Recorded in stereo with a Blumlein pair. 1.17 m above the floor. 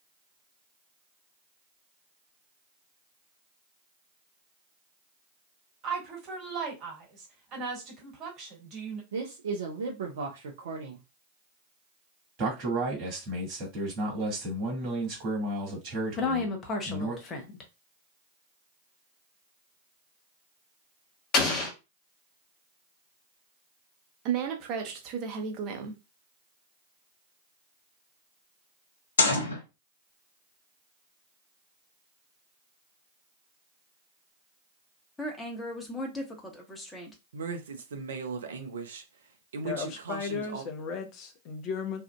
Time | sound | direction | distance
5.8 | a woman speaking | 35° right | 1.6 m
9.1 | a man speaking | 65° right | 0.6 m
12.4 | a man speaking | 40° right | 1.7 m
16.2 | a woman speaking | 25° left | 0.8 m
21.3 | an explosion | 30° left | 1.1 m
24.2 | a woman speaking | 35° right | 0.9 m
29.2 | a gunshot | 65° left | 0.6 m
35.2 | a woman speaking | 15° left | 1.0 m
37.3 | a man speaking | 65° right | 0.6 m
39.6 | a woman speaking | 40° left | 0.7 m